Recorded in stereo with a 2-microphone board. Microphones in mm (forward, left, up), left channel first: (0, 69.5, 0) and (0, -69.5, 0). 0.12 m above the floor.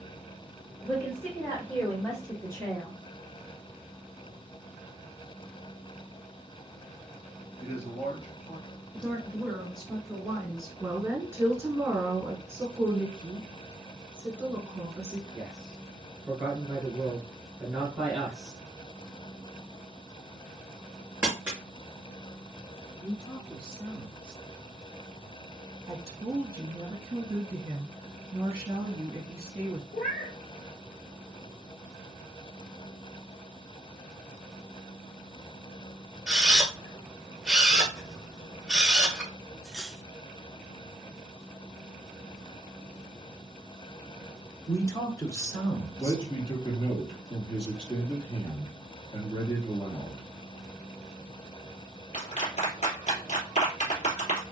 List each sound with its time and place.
0.8 s a woman speaking: 20° left (ahead or behind), 3 m
7.6 s a man speaking: 50° left (ahead or behind), 1.9 m
8.9 s a woman speaking: 5° left (ahead or behind), 1.7 m
10.8 s a woman speaking: 20° right (ahead or behind), 1.3 m
15.3 s a man speaking: 5° right (ahead or behind), 2.5 m
21.2 s crumpling: 10° right (ahead or behind), 2.5 m
23.0 s a man speaking: 35° left (ahead or behind), 2 m
25.9 s a woman speaking: 25° right (ahead or behind), 1.2 m
29.9 s a cat meowing: 70° left (ahead or behind), 0.6 m
36.3 s a camera shutter: 5° right (ahead or behind), 1.0 m
39.6 s cutlery clinking: centre (ahead or behind), 0.7 m
44.7 s a man speaking: 25° left (ahead or behind), 1.2 m
46.0 s a man speaking: 40° left (ahead or behind), 1.6 m
52.1 s a clap: 50° left (ahead or behind), 2.5 m